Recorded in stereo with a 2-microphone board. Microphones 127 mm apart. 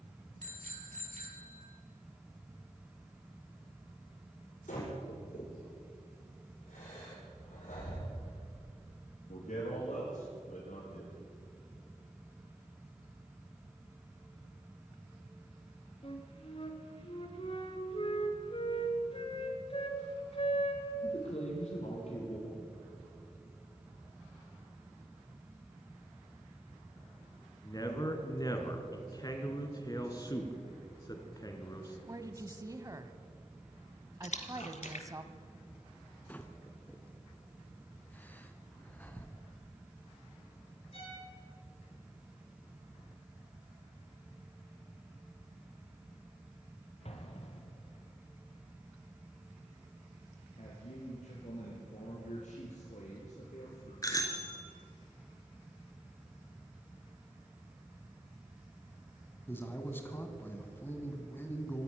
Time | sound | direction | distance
0.4 | a bicycle bell | 75° right (ahead or behind) | 3.5 m
4.7 | breathing | 80° left | 9 m
9.3 | a man speaking | 80° left | 7.5 m
16.0 | a flute | 45° left (ahead or behind) | 2.5 m
21.0 | a man speaking | 55° left (ahead or behind) | 6.5 m
27.6 | a man speaking | 30° left (ahead or behind) | 3 m
32.1 | a woman speaking | 25° right (ahead or behind) | 1.0 m
34.2 | a splash | 65° left (ahead or behind) | 1.8 m
36.3 | breathing | 15° left (ahead or behind) | 1.2 m
40.9 | a violin | 50° left (ahead or behind) | 7 m
47.0 | an explosion | 55° left (ahead or behind) | 2 m
50.6 | a man speaking | 65° left (ahead or behind) | 4 m
54.0 | a bicycle bell | 25° left (ahead or behind) | 2.5 m
59.5 | a man speaking | 15° left (ahead or behind) | 2 m